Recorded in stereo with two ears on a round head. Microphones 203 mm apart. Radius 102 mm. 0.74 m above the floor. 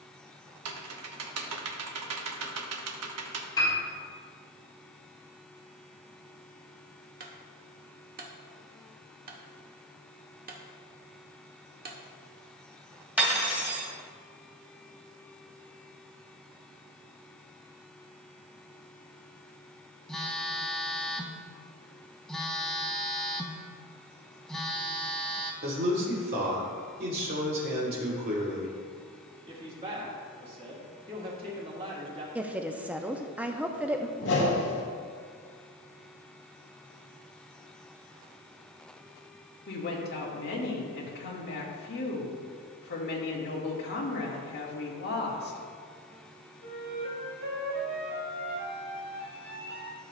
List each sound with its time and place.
0.7 s typing on a keyboard: 75° right (ahead or behind), 0.9 m
3.6 s a piano: 20° left (ahead or behind), 3 m
7.2 s a clunk: 45° right (ahead or behind), 1.2 m
13.2 s cutlery clinking: 5° right (ahead or behind), 1.8 m
20.1 s a phone buzzing: 5° left (ahead or behind), 0.9 m
25.6 s a man speaking: 45° right (ahead or behind), 2.5 m
29.5 s a man speaking: 25° right (ahead or behind), 1.9 m
32.4 s a woman speaking: 5° right (ahead or behind), 0.6 m
34.2 s a whoosh: 55° left (ahead or behind), 2 m
39.7 s a woman speaking: 50° left (ahead or behind), 1.9 m
46.6 s a flute: 50° right (ahead or behind), 1.7 m